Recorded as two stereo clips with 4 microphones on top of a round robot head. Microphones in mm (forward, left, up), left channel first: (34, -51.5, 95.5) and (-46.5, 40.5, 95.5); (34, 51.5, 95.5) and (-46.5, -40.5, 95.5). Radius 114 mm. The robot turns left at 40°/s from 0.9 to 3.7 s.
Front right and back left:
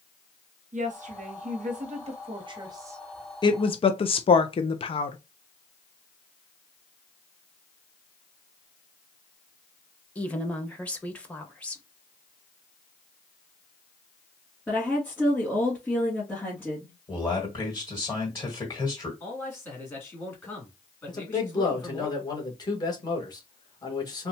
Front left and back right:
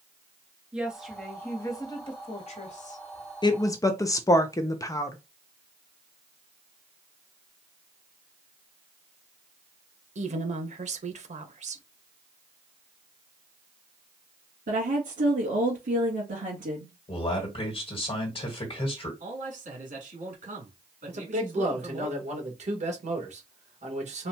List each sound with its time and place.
0.7 s a woman speaking: 145° left, 1.2 m; by 3.0 s 60° left, 1.2 m
3.4 s a woman speaking: straight ahead, 0.6 m; by 5.2 s 10° right, 0.6 m
10.2 s a woman speaking: 130° right, 1.1 m
14.7 s a woman speaking: 125° right, 2.5 m
17.1 s a man speaking: 15° left, 1.6 m
19.2 s a man speaking: 120° right, 2.5 m
21.1 s a man speaking: 105° right, 1.7 m